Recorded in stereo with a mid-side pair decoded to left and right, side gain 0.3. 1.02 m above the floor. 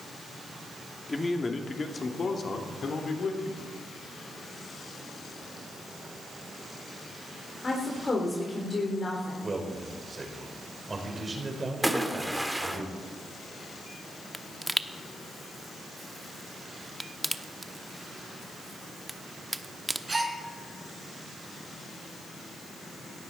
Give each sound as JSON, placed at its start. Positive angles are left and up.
{"t": 1.1, "sound": "a man speaking", "azimuth_deg": 30, "distance_m": 2.5}
{"t": 7.6, "sound": "a woman speaking", "azimuth_deg": 45, "distance_m": 3.5}
{"t": 9.4, "sound": "a man speaking", "azimuth_deg": -40, "distance_m": 5.0}
{"t": 11.8, "sound": "a splash", "azimuth_deg": -10, "distance_m": 2.0}
{"t": 14.3, "sound": "a pop", "azimuth_deg": -15, "distance_m": 0.9}
{"t": 20.1, "sound": "a gasp", "azimuth_deg": -35, "distance_m": 3.5}